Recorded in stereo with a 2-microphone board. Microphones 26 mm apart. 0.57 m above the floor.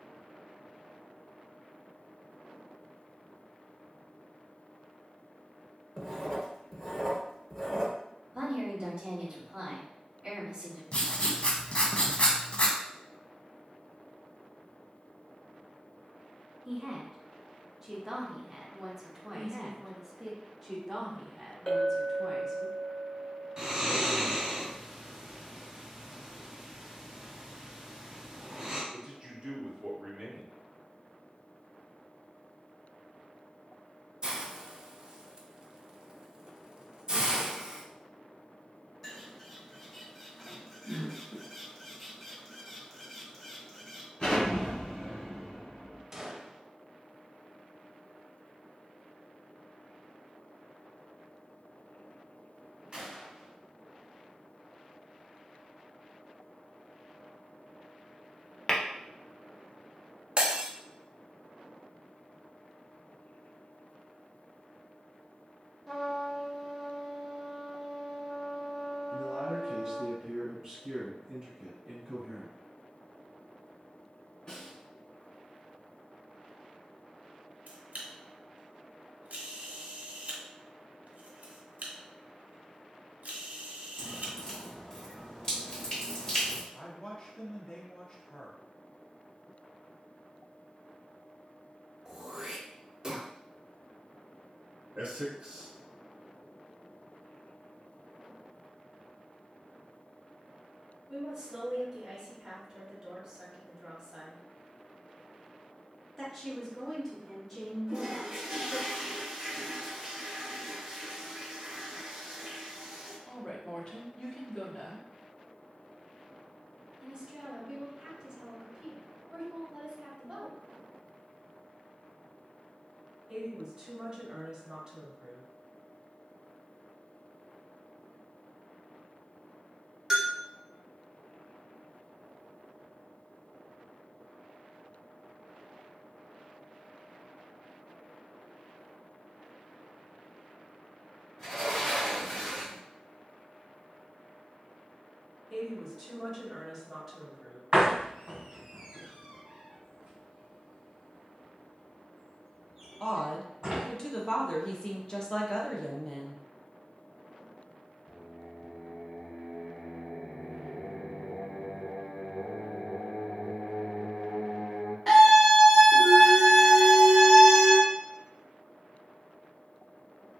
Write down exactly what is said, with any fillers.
Upon hearing D'Artagnan's reply, Aramis seemed to... He had. She thought he had once or twice he had. before this big... She thought he had once or twice. What did you do with what remained? In the latter case, they appear obscure, intricate, incoherent. I watched them and they watched her. Essex. We went slowly up the icy path toward the door sunk in the drop side. That she was going to him, Jane knew. All right, Morton, you can go now. In Estrella, we will practice how we'll compete, or he won't let us have the boat. Katie was too much in earnest not to improve. Katie was too much in earnest not to improve. Odd, but to the father he seemed just like other young men.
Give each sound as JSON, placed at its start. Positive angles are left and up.
{"t": 6.0, "sound": "writing", "side_deg": 10, "distance_m": 1.0}
{"t": 8.3, "sound": "a woman speaking", "side_deg": -30, "distance_m": 1.4}
{"t": 10.9, "sound": "writing", "side_deg": 50, "distance_m": 0.6}
{"t": 16.6, "sound": "a woman speaking", "side_deg": -15, "distance_m": 0.8}
{"t": 19.3, "sound": "a woman speaking", "side_deg": -5, "distance_m": 1.1}
{"t": 21.7, "sound": "a clink", "side_deg": 35, "distance_m": 1.1}
{"t": 23.6, "sound": "snoring", "side_deg": -25, "distance_m": 1.4}
{"t": 28.9, "sound": "a man speaking", "side_deg": -35, "distance_m": 0.9}
{"t": 34.2, "sound": "a hiss", "side_deg": -30, "distance_m": 0.5}
{"t": 39.0, "sound": "a bird", "side_deg": 10, "distance_m": 0.9}
{"t": 44.2, "sound": "an explosion", "side_deg": 40, "distance_m": 1.8}
{"t": 46.1, "sound": "a gunshot", "side_deg": -15, "distance_m": 0.6}
{"t": 52.9, "sound": "a gunshot", "side_deg": -35, "distance_m": 1.4}
{"t": 58.7, "sound": "tapping", "side_deg": 25, "distance_m": 0.6}
{"t": 60.4, "sound": "breaking glass", "side_deg": -40, "distance_m": 0.7}
{"t": 65.9, "sound": "a trumpet", "side_deg": 5, "distance_m": 0.7}
{"t": 69.1, "sound": "a man speaking", "side_deg": -25, "distance_m": 1.7}
{"t": 74.5, "sound": "a snare drum", "side_deg": 30, "distance_m": 1.9}
{"t": 77.7, "sound": "a camera shutter", "side_deg": -80, "distance_m": 0.8}
{"t": 84.0, "sound": "dripping", "side_deg": 25, "distance_m": 1.4}
{"t": 86.7, "sound": "a man speaking", "side_deg": 30, "distance_m": 0.6}
{"t": 92.0, "sound": "throat clearing", "side_deg": -25, "distance_m": 1.1}
{"t": 95.0, "sound": "a man speaking", "side_deg": -55, "distance_m": 0.9}
{"t": 101.1, "sound": "a woman speaking", "side_deg": -25, "distance_m": 1.5}
{"t": 106.2, "sound": "a woman speaking", "side_deg": 10, "distance_m": 1.2}
{"t": 107.9, "sound": "a toilet flushing", "side_deg": -30, "distance_m": 1.1}
{"t": 113.3, "sound": "a woman speaking", "side_deg": 35, "distance_m": 0.8}
{"t": 117.0, "sound": "a woman speaking", "side_deg": -35, "distance_m": 1.4}
{"t": 123.3, "sound": "a woman speaking", "side_deg": -25, "distance_m": 1.4}
{"t": 130.1, "sound": "a bell", "side_deg": -25, "distance_m": 1.1}
{"t": 141.4, "sound": "a sliding door", "side_deg": 15, "distance_m": 1.6}
{"t": 145.5, "sound": "a woman speaking", "side_deg": -10, "distance_m": 1.5}
{"t": 147.7, "sound": "a door slam", "side_deg": -30, "distance_m": 1.4}
{"t": 153.0, "sound": "a woman speaking", "side_deg": 25, "distance_m": 0.6}
{"t": 158.1, "sound": "singing", "side_deg": 5, "distance_m": 0.5}
{"t": 165.1, "sound": "a scream", "side_deg": 5, "distance_m": 0.6}